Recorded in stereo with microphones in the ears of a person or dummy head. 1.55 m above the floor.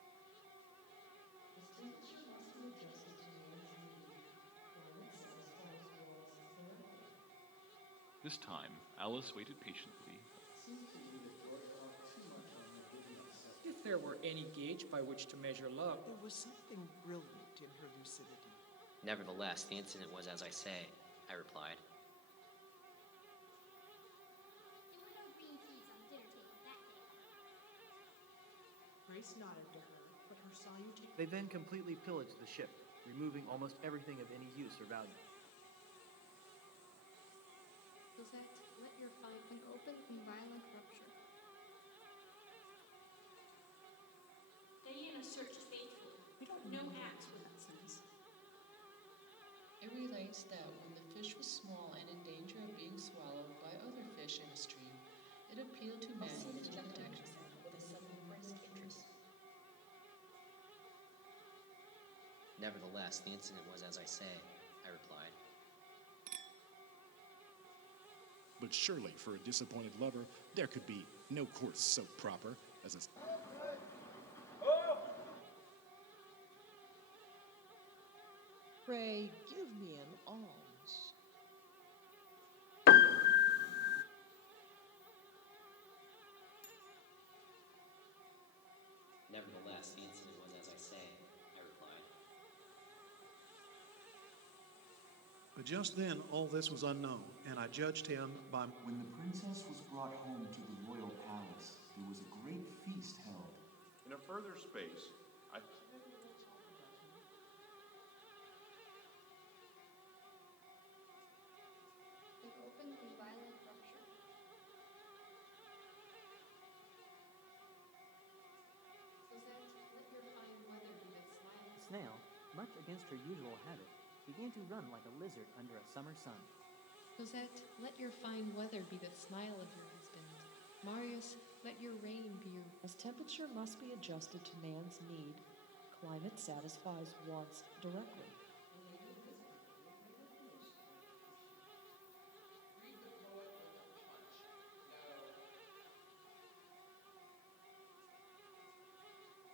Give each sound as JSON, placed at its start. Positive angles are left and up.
{"t": 1.6, "sound": "a woman speaking", "side_deg": 70, "distance_m": 6.0}
{"t": 8.2, "sound": "a man speaking", "side_deg": -10, "distance_m": 0.6}
{"t": 10.5, "sound": "a man speaking", "side_deg": 85, "distance_m": 3.5}
{"t": 13.6, "sound": "a woman speaking", "side_deg": -70, "distance_m": 1.5}
{"t": 16.1, "sound": "a woman speaking", "side_deg": 25, "distance_m": 0.9}
{"t": 19.0, "sound": "a man speaking", "side_deg": -5, "distance_m": 1.3}
{"t": 24.9, "sound": "a woman speaking", "side_deg": 50, "distance_m": 3.5}
{"t": 29.1, "sound": "a woman speaking", "side_deg": 60, "distance_m": 2.5}
{"t": 31.2, "sound": "a man speaking", "side_deg": -50, "distance_m": 0.9}
{"t": 38.2, "sound": "a woman speaking", "side_deg": 80, "distance_m": 3.0}
{"t": 39.5, "sound": "a woman speaking", "side_deg": 55, "distance_m": 1.4}
{"t": 44.8, "sound": "a woman speaking", "side_deg": 75, "distance_m": 5.5}
{"t": 46.4, "sound": "a woman speaking", "side_deg": 60, "distance_m": 3.0}
{"t": 49.8, "sound": "a woman speaking", "side_deg": -40, "distance_m": 3.5}
{"t": 56.2, "sound": "a woman speaking", "side_deg": -15, "distance_m": 8.5}
{"t": 62.6, "sound": "a man speaking", "side_deg": -20, "distance_m": 2.0}
{"t": 66.3, "sound": "a clink", "side_deg": -40, "distance_m": 1.1}
{"t": 68.6, "sound": "a man speaking", "side_deg": -65, "distance_m": 0.7}
{"t": 73.2, "sound": "a shout", "side_deg": 15, "distance_m": 3.5}
{"t": 78.9, "sound": "a man speaking", "side_deg": -15, "distance_m": 0.7}
{"t": 82.9, "sound": "a piano", "side_deg": 50, "distance_m": 0.7}
{"t": 86.6, "sound": "a bicycle bell", "side_deg": 30, "distance_m": 2.5}
{"t": 89.3, "sound": "a man speaking", "side_deg": 35, "distance_m": 4.0}
{"t": 95.6, "sound": "a man speaking", "side_deg": -60, "distance_m": 1.1}
{"t": 98.8, "sound": "a man speaking", "side_deg": -20, "distance_m": 2.5}
{"t": 104.0, "sound": "a man speaking", "side_deg": -5, "distance_m": 2.5}
{"t": 105.7, "sound": "a woman speaking", "side_deg": 20, "distance_m": 9.0}
{"t": 112.4, "sound": "a woman speaking", "side_deg": 10, "distance_m": 8.0}
{"t": 119.3, "sound": "a woman speaking", "side_deg": 65, "distance_m": 6.0}
{"t": 121.8, "sound": "a man speaking", "side_deg": -20, "distance_m": 0.7}
{"t": 127.2, "sound": "a woman speaking", "side_deg": 40, "distance_m": 2.0}
{"t": 132.8, "sound": "a woman speaking", "side_deg": -35, "distance_m": 1.1}
{"t": 138.7, "sound": "a woman speaking", "side_deg": 40, "distance_m": 9.5}
{"t": 142.8, "sound": "a woman speaking", "side_deg": 55, "distance_m": 8.0}